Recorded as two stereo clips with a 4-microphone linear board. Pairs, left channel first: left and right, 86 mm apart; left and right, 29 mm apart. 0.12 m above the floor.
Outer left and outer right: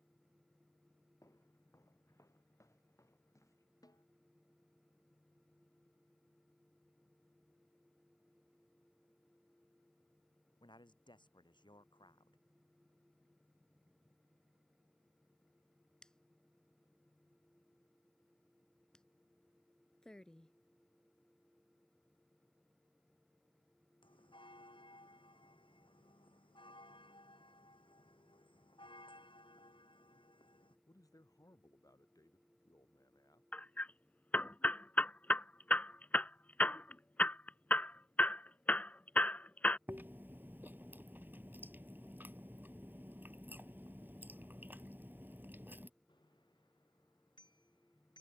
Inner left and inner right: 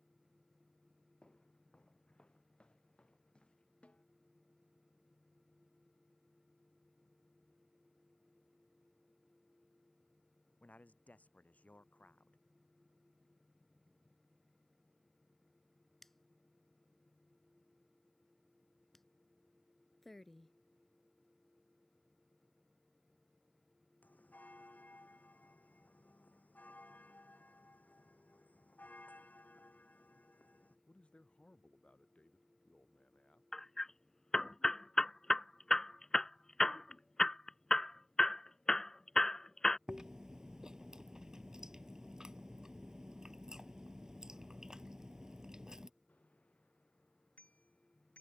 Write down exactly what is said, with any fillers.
We're not as desperate as your crowd. Thirty. What is there horrible about it, David? The old man asked.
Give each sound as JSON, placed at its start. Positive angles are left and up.
{"t": 1.2, "sound": "footsteps", "side_deg": 40}
{"t": 3.8, "sound": "a snare drum", "side_deg": 45}
{"t": 10.6, "sound": "a man speaking", "side_deg": 65}
{"t": 16.0, "sound": "a finger snap", "side_deg": 10}
{"t": 20.0, "sound": "a woman speaking", "side_deg": 5}
{"t": 24.0, "sound": "a bell", "side_deg": 80}
{"t": 30.9, "sound": "a man speaking", "side_deg": 40}
{"t": 33.5, "sound": "hammering", "side_deg": 20}
{"t": 39.9, "sound": "chewing", "side_deg": -20}
{"t": 46.1, "sound": "a bicycle bell", "side_deg": 65}